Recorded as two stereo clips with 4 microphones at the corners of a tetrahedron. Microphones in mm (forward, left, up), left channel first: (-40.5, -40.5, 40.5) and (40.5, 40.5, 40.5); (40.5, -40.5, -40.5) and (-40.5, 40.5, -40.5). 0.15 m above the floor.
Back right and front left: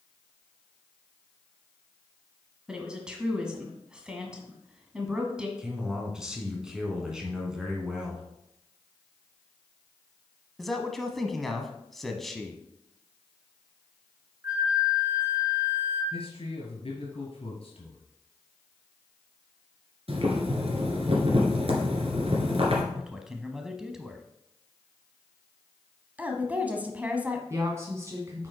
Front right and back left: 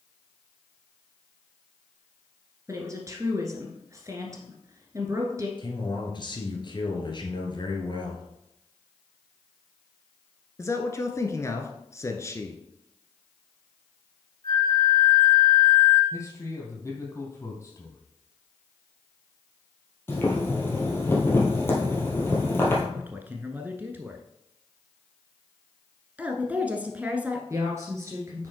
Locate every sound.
2.7 s a woman speaking: 120° left, 1.8 m
5.6 s a man speaking: 35° right, 2 m
10.6 s a man speaking: 50° right, 1.1 m
14.4 s a flute: 20° right, 2.5 m
16.1 s a man speaking: 110° right, 2.5 m
20.1 s boiling: 20° left, 2 m
22.9 s a man speaking: 120° left, 1.0 m
26.2 s a woman speaking: 90° left, 1.1 m
27.5 s a woman speaking: 90° left, 1.6 m